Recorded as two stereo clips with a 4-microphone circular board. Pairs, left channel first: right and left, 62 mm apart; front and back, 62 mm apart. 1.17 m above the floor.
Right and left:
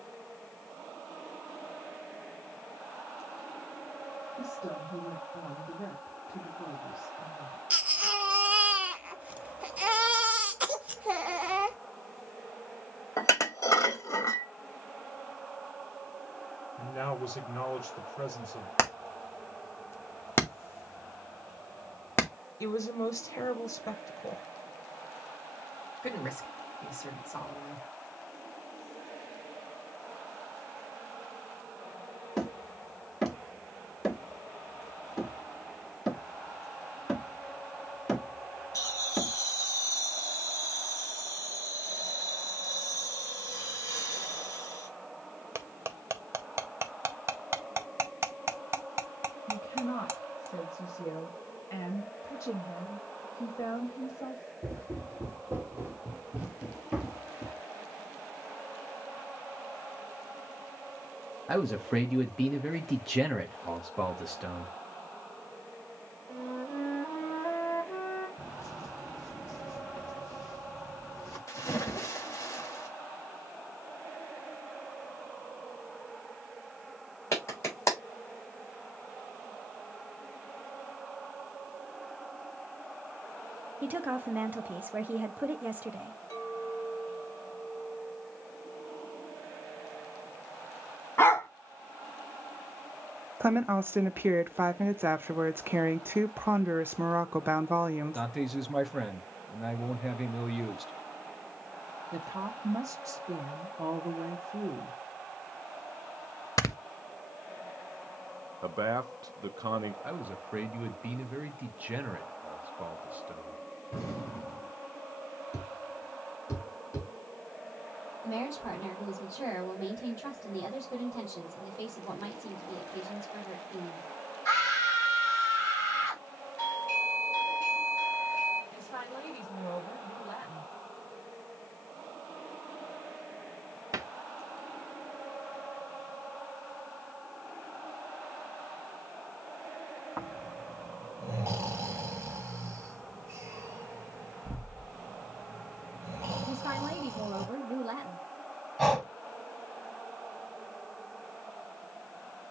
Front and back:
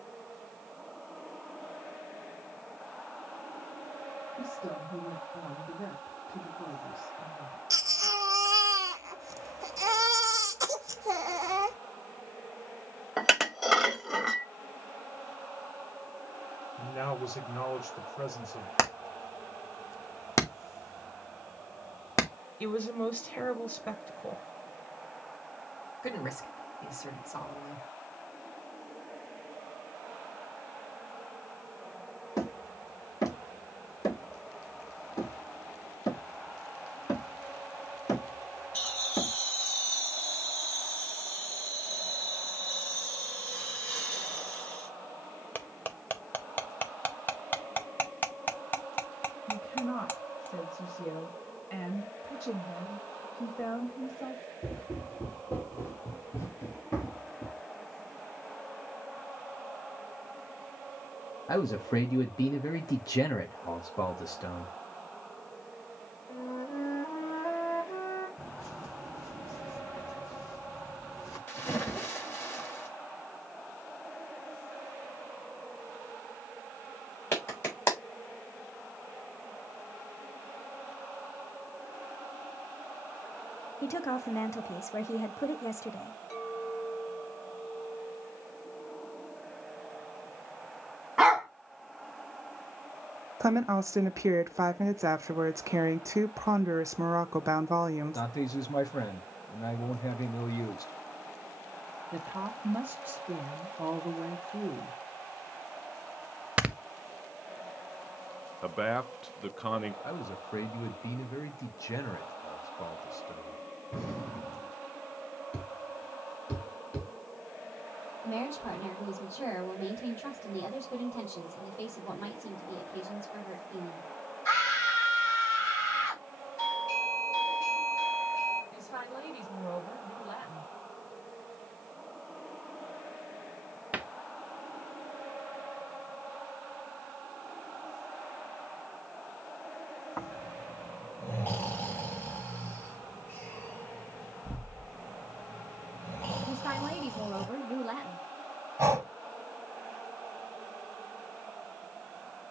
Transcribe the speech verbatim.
This time he went all the way to the furthest end. And now was acknowledged the presence of... It was a most terrible spectacle. Couldn't risk it, he asserted solemnly. You cannot, said Soussio, and, pitching him, he found himself... I was afraid you had been a very degenerate, Osbaldistone. He took off the mantelpiece where he had put it yesterday. Clement Austin appeared five minutes afterwards, carrying two ponderous Morocco-bound volumes. Dantes is my friend, and I won't have him ill-used. The top must spin all the way through. Abaft the conning... I was afraid you had been a very degenerate, Osbaldistone. The marriage partner who is mature will maintain trust in the other's good intentions in the face of what might seem to be occasions for hurt feelings. These fine ladies, moreover, knew Latin. These fine ladies, moreover, knew Latin.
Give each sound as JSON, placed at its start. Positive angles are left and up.
{"t": 4.4, "sound": "a woman speaking", "azimuth_deg": -50, "distance_m": 2.5}
{"t": 7.7, "sound": "a baby crying", "azimuth_deg": 160, "distance_m": 0.5}
{"t": 13.2, "sound": "dishes clattering", "azimuth_deg": -90, "distance_m": 0.7}
{"t": 16.8, "sound": "a man speaking", "azimuth_deg": -35, "distance_m": 3.5}
{"t": 18.8, "sound": "hammering", "azimuth_deg": -40, "distance_m": 1.0}
{"t": 22.6, "sound": "a woman speaking", "azimuth_deg": -65, "distance_m": 1.0}
{"t": 26.0, "sound": "a woman speaking", "azimuth_deg": -30, "distance_m": 3.0}
{"t": 32.4, "sound": "hammering", "azimuth_deg": -5, "distance_m": 1.9}
{"t": 38.7, "sound": "laughter", "azimuth_deg": -55, "distance_m": 1.8}
{"t": 45.5, "sound": "cutlery clinking", "azimuth_deg": 55, "distance_m": 0.6}
{"t": 49.5, "sound": "a woman speaking", "azimuth_deg": -45, "distance_m": 2.0}
{"t": 54.6, "sound": "footsteps", "azimuth_deg": 65, "distance_m": 2.0}
{"t": 61.5, "sound": "a man speaking", "azimuth_deg": 0, "distance_m": 0.7}
{"t": 66.3, "sound": "a flute", "azimuth_deg": -30, "distance_m": 1.1}
{"t": 68.4, "sound": "a bird", "azimuth_deg": -40, "distance_m": 5.0}
{"t": 71.5, "sound": "a splash", "azimuth_deg": -55, "distance_m": 1.3}
{"t": 77.3, "sound": "a clap", "azimuth_deg": -45, "distance_m": 3.0}
{"t": 83.8, "sound": "a woman speaking", "azimuth_deg": 35, "distance_m": 0.8}
{"t": 86.3, "sound": "a clink", "azimuth_deg": -45, "distance_m": 3.0}
{"t": 91.2, "sound": "a dog barking", "azimuth_deg": -100, "distance_m": 1.0}
{"t": 93.4, "sound": "a woman speaking", "azimuth_deg": 145, "distance_m": 0.6}
{"t": 98.1, "sound": "a man speaking", "azimuth_deg": 5, "distance_m": 0.7}
{"t": 102.1, "sound": "a woman speaking", "azimuth_deg": 120, "distance_m": 0.7}
{"t": 106.6, "sound": "snoring", "azimuth_deg": -115, "distance_m": 0.5}
{"t": 108.6, "sound": "a man speaking", "azimuth_deg": 95, "distance_m": 0.5}
{"t": 110.0, "sound": "a man speaking", "azimuth_deg": 30, "distance_m": 0.7}
{"t": 113.9, "sound": "an explosion", "azimuth_deg": -45, "distance_m": 4.0}
{"t": 115.5, "sound": "a thud", "azimuth_deg": -60, "distance_m": 2.0}
{"t": 118.2, "sound": "a woman speaking", "azimuth_deg": -55, "distance_m": 5.0}
{"t": 124.5, "sound": "a scream", "azimuth_deg": -40, "distance_m": 3.5}
{"t": 126.6, "sound": "a doorbell", "azimuth_deg": -35, "distance_m": 5.0}
{"t": 128.7, "sound": "a woman speaking", "azimuth_deg": -25, "distance_m": 3.5}
{"t": 133.9, "sound": "a cupboard door", "azimuth_deg": 110, "distance_m": 0.5}
{"t": 140.2, "sound": "snoring", "azimuth_deg": 50, "distance_m": 1.0}
{"t": 146.5, "sound": "a woman speaking", "azimuth_deg": 95, "distance_m": 0.7}
{"t": 148.8, "sound": "breathing", "azimuth_deg": 180, "distance_m": 0.9}